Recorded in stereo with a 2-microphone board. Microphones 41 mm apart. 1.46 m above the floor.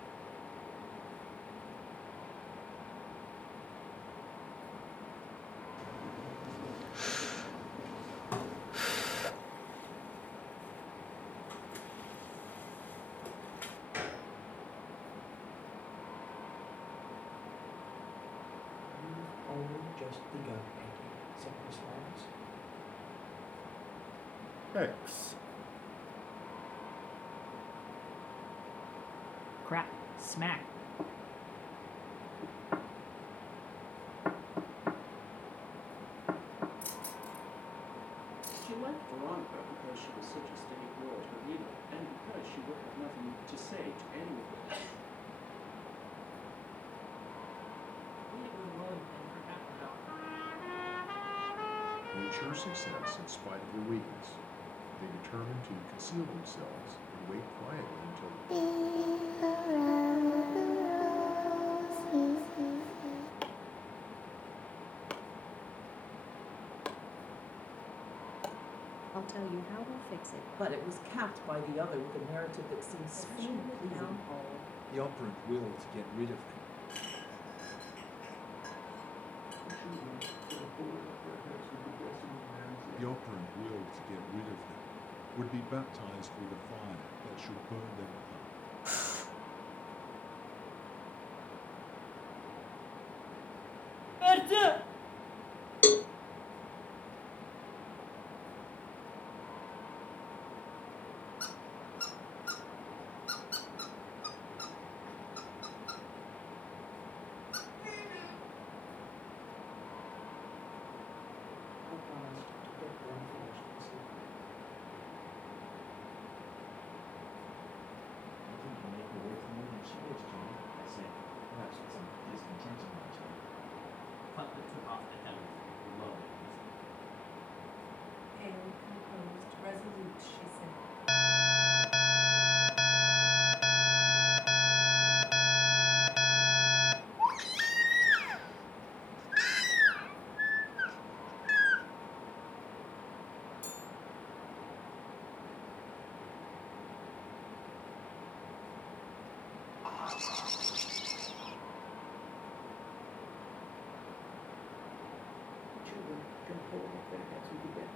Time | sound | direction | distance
5.8 | breathing | 15° left (ahead or behind) | 0.6 m
8.3 | dishes clattering | 50° left (ahead or behind) | 1.0 m
13.9 | a gunshot | 65° right (ahead or behind) | 3 m
18.9 | a man speaking | 5° right (ahead or behind) | 4 m
24.7 | a man speaking | 45° right (ahead or behind) | 0.9 m
29.6 | a man speaking | 75° left (ahead or behind) | 0.8 m
31.0 | knocking | 40° right (ahead or behind) | 0.9 m
36.8 | keys jangling | 40° left (ahead or behind) | 7 m
38.6 | a woman speaking | 90° right | 3 m
44.5 | a sneeze | 75° right (ahead or behind) | 4 m
48.3 | a man speaking | 65° right (ahead or behind) | 2 m
50.1 | a trumpet | 15° left (ahead or behind) | 4 m
52.1 | a man speaking | 75° right (ahead or behind) | 1.3 m
58.5 | singing | 25° left (ahead or behind) | 0.8 m
63.4 | chopping | 25° left (ahead or behind) | 1.1 m
69.1 | a woman speaking | 55° left (ahead or behind) | 1.0 m
70.6 | a woman speaking | 85° right | 1.9 m
73.2 | a woman speaking | 40° left (ahead or behind) | 7 m
74.9 | a man speaking | 5° right (ahead or behind) | 1.6 m
76.9 | a clink | 30° left (ahead or behind) | 5.5 m
79.6 | a man speaking | 50° left (ahead or behind) | 3.5 m
83.0 | a man speaking | 10° right (ahead or behind) | 0.7 m
88.8 | breathing | 65° right (ahead or behind) | 3 m
94.2 | a scream | 30° left (ahead or behind) | 0.7 m
95.8 | a cowbell | 45° left (ahead or behind) | 0.5 m
101.4 | a squeak | 45° left (ahead or behind) | 1.5 m
107.8 | a child speaking | 65° left (ahead or behind) | 5.5 m
111.8 | a man speaking | 85° right | 4.5 m
118.5 | a man speaking | 30° right (ahead or behind) | 2.0 m
124.3 | a man speaking | 75° left (ahead or behind) | 5.5 m
128.3 | a woman speaking | 65° right (ahead or behind) | 4.5 m
131.1 | an alarm | 10° right (ahead or behind) | 0.7 m
137.2 | a baby crying | 10° right (ahead or behind) | 1.4 m
143.6 | a chime | 50° left (ahead or behind) | 6.5 m
149.8 | a bird | 15° left (ahead or behind) | 0.6 m
155.7 | a man speaking | 50° right (ahead or behind) | 3.5 m